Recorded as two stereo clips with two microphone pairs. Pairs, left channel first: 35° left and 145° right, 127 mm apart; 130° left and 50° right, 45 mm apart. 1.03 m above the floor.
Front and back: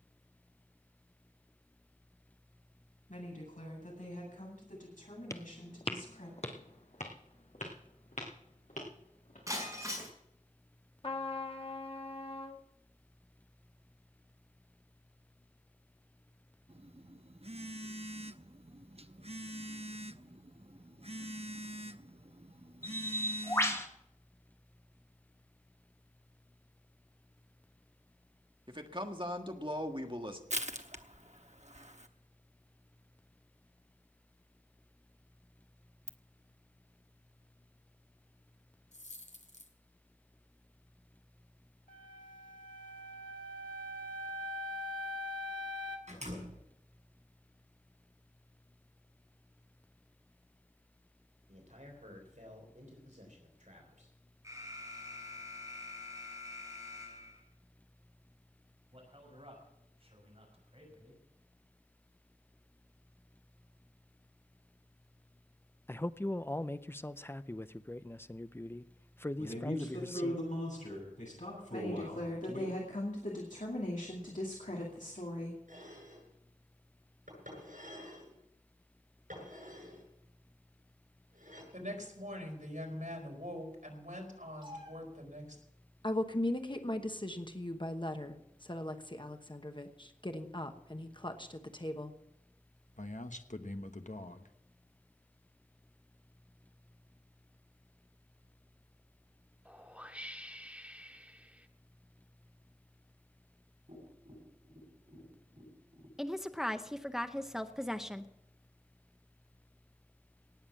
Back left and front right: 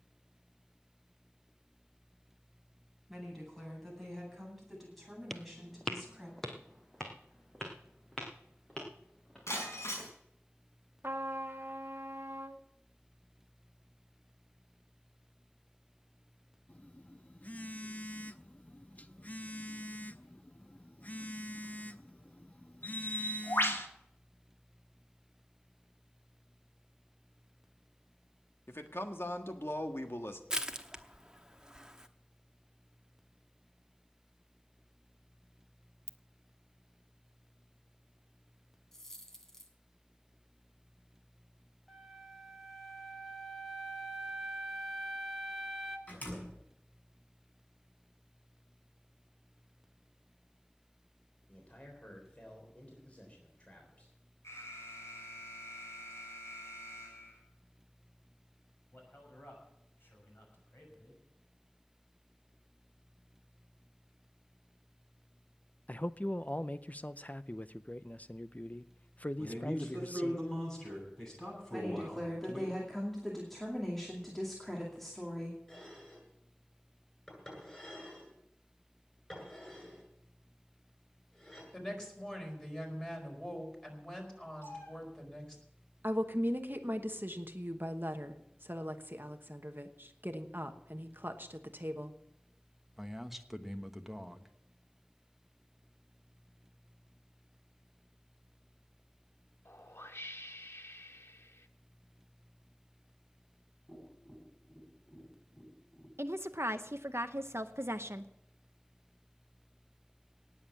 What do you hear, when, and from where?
3.1 s a woman speaking: 45° left, 9.5 m; by 6.3 s 35° left, 8.5 m
5.3 s footsteps: 50° left, 1.1 m; by 10.1 s 55° left, 7 m
9.5 s breaking glass: 150° left, 5.5 m
11.0 s a trumpet: 10° right, 1.3 m
16.7 s a phone buzzing: straight behind, 0.6 m
22.8 s a bird: 100° left, 1.6 m
28.7 s a man speaking: 160° left, 1.6 m
30.5 s crushing: 125° right, 0.9 m
36.1 s a ringtone: 145° left, 0.7 m
38.9 s a dropped coin: 50° left, 2.5 m
41.9 s a flute: 45° left, 2.0 m
46.1 s a door slam: 175° right, 6.5 m
51.5 s a man speaking: 170° right, 3.5 m
54.4 s an alarm: 150° left, 6 m
58.9 s a man speaking: 170° left, 6 m
65.9 s a man speaking: 95° left, 0.6 m
69.4 s a man speaking: 50° left, 10 m
71.7 s a woman speaking: 45° left, 2.5 m
75.7 s dishes clattering: 150° right, 8.5 m
81.7 s a woman speaking: 150° right, 4.5 m
84.6 s a cat meowing: 160° left, 7 m
86.0 s a woman speaking: 10° right, 1.1 m
93.0 s a man speaking: 35° left, 1.1 m
99.7 s a whoosh: 130° left, 0.9 m
103.9 s tapping: straight behind, 9 m
106.2 s a woman speaking: 60° right, 0.6 m